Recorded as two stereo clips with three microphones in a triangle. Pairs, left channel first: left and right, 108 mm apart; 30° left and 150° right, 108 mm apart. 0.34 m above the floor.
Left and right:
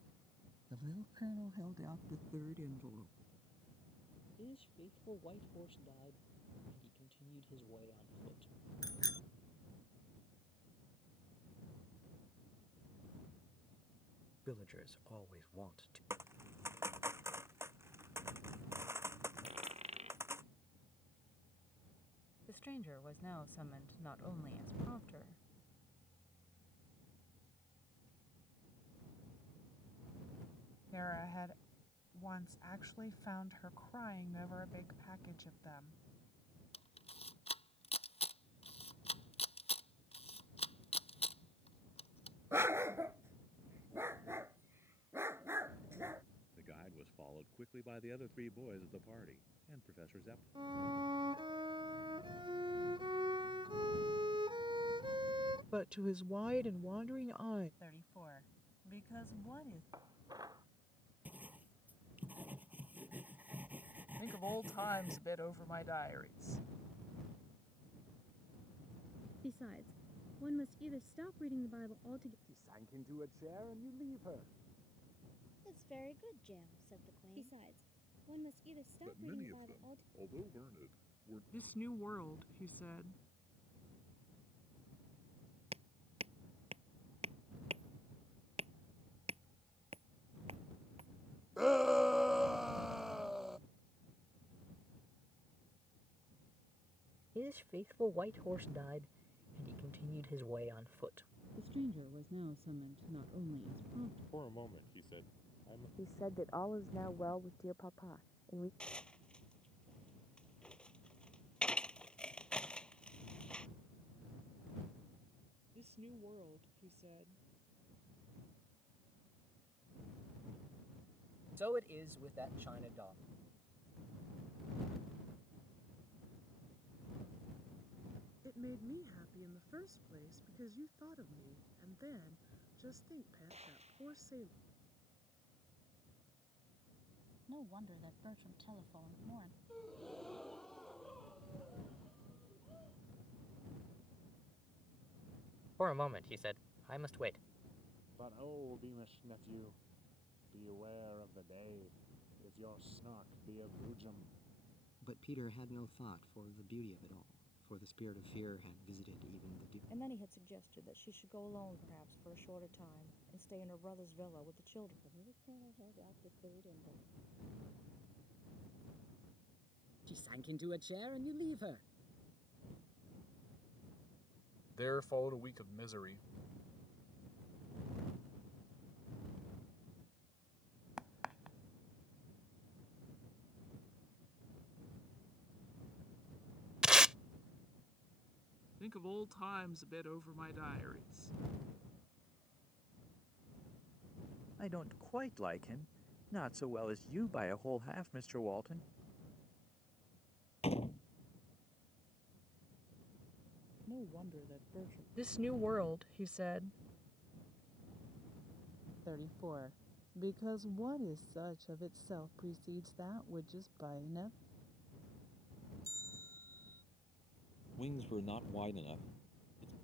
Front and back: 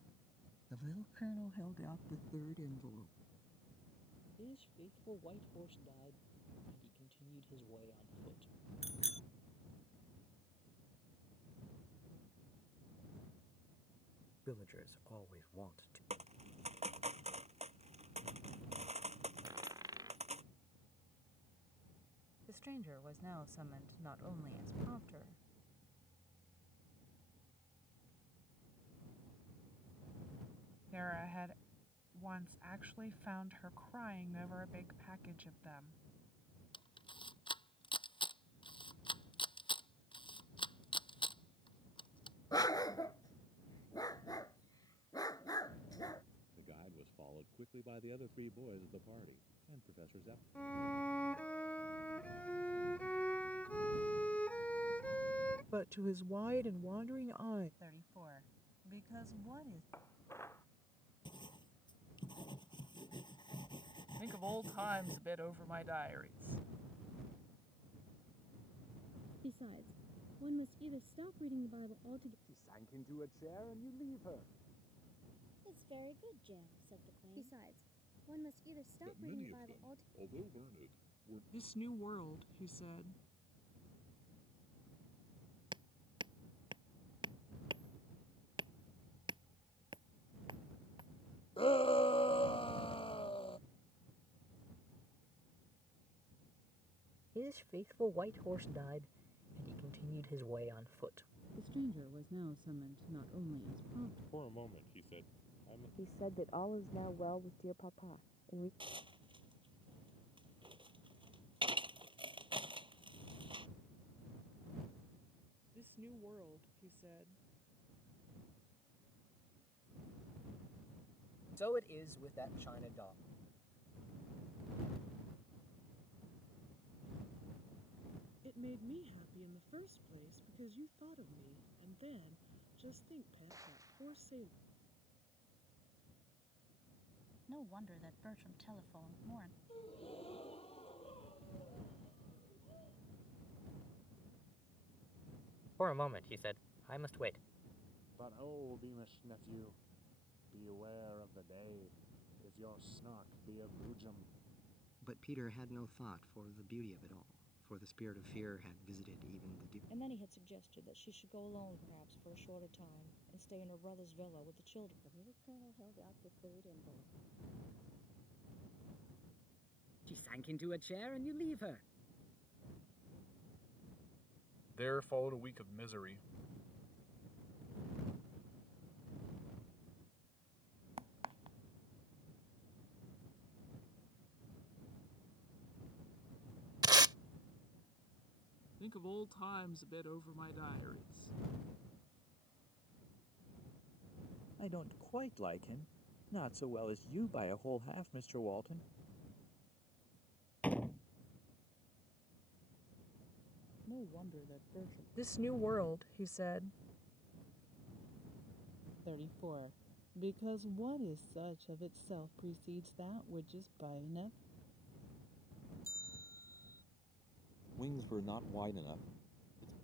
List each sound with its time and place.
0.7 s a woman speaking: 65° right; by 3.2 s 20° right
4.4 s a man speaking: 60° left
8.8 s a bicycle bell: 40° left
14.5 s a man speaking: 15° left
16.1 s a dropped coin: 155° right
19.4 s a dropped coin: 95° right
22.5 s a woman speaking: 155° left
30.9 s a woman speaking: 135° left
36.7 s a camera shutter: 70° left
42.5 s a dog barking: 25° right
46.6 s a man speaking: straight behind
50.5 s a violin: 50° right
55.7 s a woman speaking: 155° right
57.8 s a woman speaking: 155° left
59.9 s dishes clattering: 35° right
61.2 s writing: 15° right
64.2 s a woman speaking: 140° left
69.4 s a woman speaking: 175° right
72.5 s a man speaking: 30° right
75.7 s a woman speaking: 175° left
77.4 s a woman speaking: 90° right
79.0 s a man speaking: 150° right
81.5 s a woman speaking: 15° left
85.7 s hammering: 110° right
91.6 s a shout: 5° right
97.3 s a man speaking: 130° right
101.6 s a woman speaking: 110° right
104.3 s a man speaking: 50° left
106.0 s a woman speaking: 30° left
108.8 s dishes clattering: 170° left
115.7 s a woman speaking: 80° right
121.6 s a man speaking: 30° right
128.4 s a woman speaking: 145° right
133.5 s a gunshot: 90° right
137.5 s a woman speaking: 65° right
139.7 s a gasp: 5° left
145.8 s a man speaking: 20° right
148.2 s a man speaking: 115° right
155.0 s a man speaking: 110° left
159.9 s a woman speaking: 20° left
165.0 s a woman speaking: 70° right
170.1 s a man speaking: 45° right
174.8 s a man speaking: 90° left
181.0 s a crack: 175° right
186.8 s tape being pulled: 170° right
188.8 s a woman speaking: 5° right
194.6 s a man speaking: 5° left
200.6 s a door slam: 105° left
203.9 s a woman speaking: 25° right
205.2 s a woman speaking: 15° right
209.1 s a woman speaking: 145° right
215.8 s a bell: 30° right
217.8 s a man speaking: 85° left